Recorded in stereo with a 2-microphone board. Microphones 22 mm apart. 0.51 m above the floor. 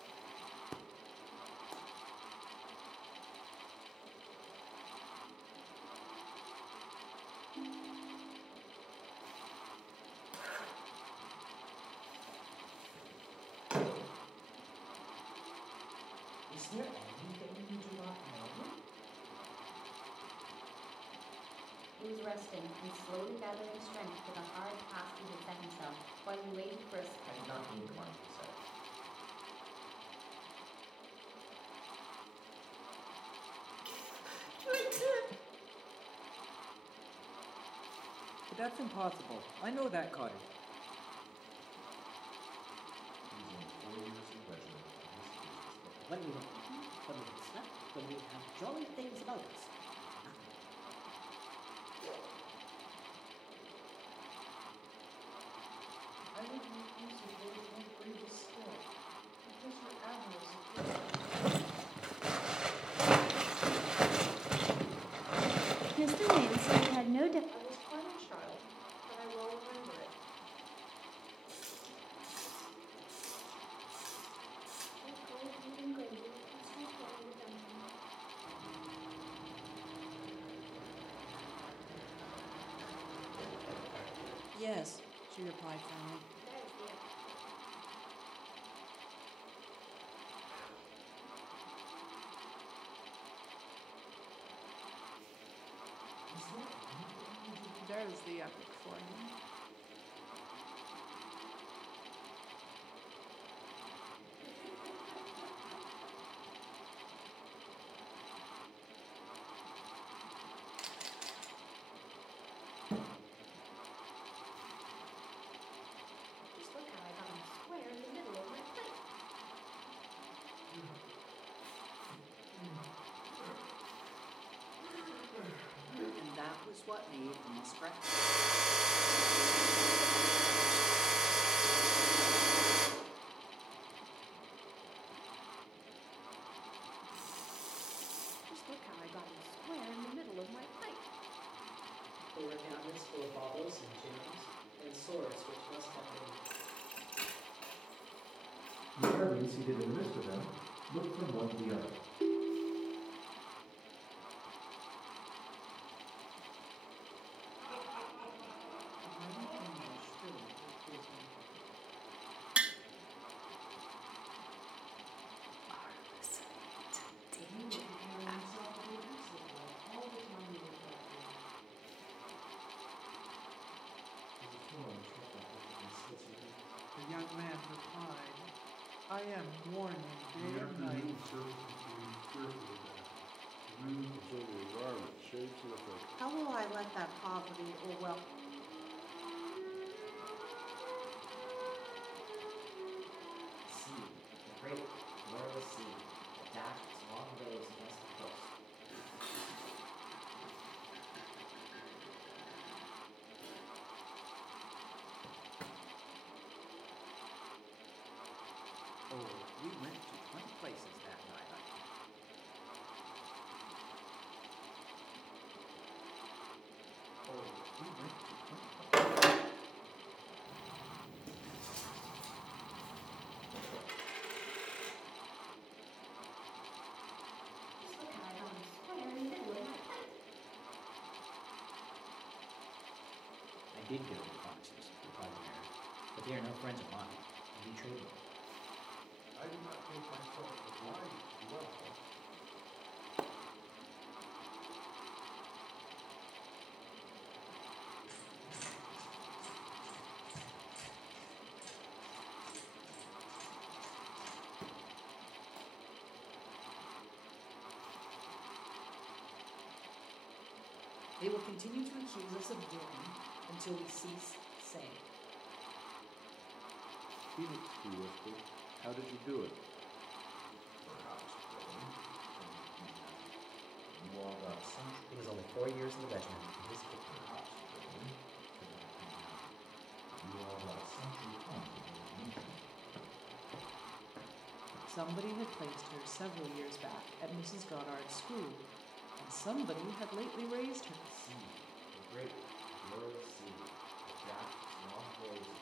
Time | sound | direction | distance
0.7 | an explosion | 20° left (ahead or behind) | 0.6 m
7.5 | a ringtone | 20° right (ahead or behind) | 0.8 m
10.3 | a zipper | 70° right (ahead or behind) | 2 m
16.5 | a man speaking | 60° left (ahead or behind) | 2.5 m
22.0 | a woman speaking | 20° right (ahead or behind) | 1.3 m
27.3 | a man speaking | 40° right (ahead or behind) | 2.5 m
33.9 | a sneeze | 55° right (ahead or behind) | 1.6 m
35.3 | a snare drum | 60° left (ahead or behind) | 0.6 m
38.5 | a man speaking | 20° left (ahead or behind) | 0.7 m
43.3 | a man speaking | 40° right (ahead or behind) | 3 m
46.0 | a man speaking | 5° left (ahead or behind) | 0.9 m
52.0 | a splash | 70° left (ahead or behind) | 6 m
56.3 | a woman speaking | 70° left (ahead or behind) | 2.5 m
60.8 | a zipper | 30° right (ahead or behind) | 0.8 m
66.0 | a woman speaking | 30° right (ahead or behind) | 0.7 m
67.5 | a woman speaking | 50° left (ahead or behind) | 1.4 m
71.5 | a running tap | 20° right (ahead or behind) | 1.9 m
75.0 | a woman speaking | 60° right (ahead or behind) | 1.8 m
78.5 | running footsteps | 35° right (ahead or behind) | 3 m
84.5 | a woman speaking | 10° right (ahead or behind) | 0.7 m
86.4 | a woman speaking | 35° left (ahead or behind) | 1.6 m
90.5 | whispering | 70° right (ahead or behind) | 3.5 m
96.3 | a man speaking | 70° left (ahead or behind) | 5.5 m
97.8 | a woman speaking | 10° right (ahead or behind) | 0.7 m
104.4 | a giggle | 65° left (ahead or behind) | 6 m
110.8 | a camera shutter | 35° right (ahead or behind) | 1.2 m
112.9 | a thud | 70° right (ahead or behind) | 2.5 m
116.5 | a woman speaking | 30° left (ahead or behind) | 1.7 m
120.7 | crying | 75° left (ahead or behind) | 4.5 m
126.2 | a woman speaking | 5° left (ahead or behind) | 1.1 m
128.0 | a drill | 30° right (ahead or behind) | 4.5 m
137.1 | crushing | 30° right (ahead or behind) | 3 m
138.5 | a woman speaking | 10° left (ahead or behind) | 0.8 m
142.3 | a man speaking | 55° right (ahead or behind) | 2.5 m
146.4 | a thud | 80° left | 1.6 m
149.0 | a man speaking | 85° left | 7 m
152.2 | a ringtone | 30° left (ahead or behind) | 0.7 m
157.6 | laughter | 40° left (ahead or behind) | 5.5 m
159.0 | a woman speaking | 30° left (ahead or behind) | 1.2 m
162.6 | tapping | 60° right (ahead or behind) | 0.6 m
165.7 | whispering | 25° left (ahead or behind) | 0.9 m
167.4 | a woman speaking | 55° left (ahead or behind) | 5 m
174.4 | a woman speaking | 45° left (ahead or behind) | 6.5 m
177.0 | a woman speaking | 20° left (ahead or behind) | 1.0 m
180.4 | a man speaking | 20° right (ahead or behind) | 4.5 m
184.2 | a man speaking | 15° right (ahead or behind) | 1.0 m
186.2 | a woman speaking | 15° left (ahead or behind) | 1.0 m
188.2 | a flute | 75° left (ahead or behind) | 6.5 m
193.7 | a man speaking | 45° left (ahead or behind) | 4.5 m
198.9 | dishes clattering | 85° left | 6 m
205.2 | a drawer | 70° left (ahead or behind) | 0.8 m
209.1 | a man speaking | 20° left (ahead or behind) | 0.9 m
217.3 | a man speaking | 30° right (ahead or behind) | 3 m
218.9 | a door slam | 10° right (ahead or behind) | 1.2 m
220.5 | writing | 60° left (ahead or behind) | 3.5 m
223.9 | a dropped coin | 80° left | 2.5 m
227.8 | a woman speaking | 70° right (ahead or behind) | 4 m
233.7 | a man speaking | centre (ahead or behind) | 1.1 m
239.4 | a man speaking | 70° right (ahead or behind) | 3 m
243.2 | a splash | 55° right (ahead or behind) | 0.6 m
248.1 | a squeak | 30° left (ahead or behind) | 2.5 m
254.6 | an explosion | 55° right (ahead or behind) | 2.5 m
261.2 | a man speaking | 40° left (ahead or behind) | 1.2 m
267.4 | a man speaking | 25° right (ahead or behind) | 0.7 m
270.9 | a man speaking | 40° left (ahead or behind) | 2 m
275.1 | a man speaking | 50° left (ahead or behind) | 1.4 m
277.1 | a man speaking | 75° left (ahead or behind) | 6 m
281.6 | footsteps | 45° left (ahead or behind) | 1.2 m
284.9 | a woman speaking | 25° left (ahead or behind) | 0.8 m
291.0 | a man speaking | 80° left | 5 m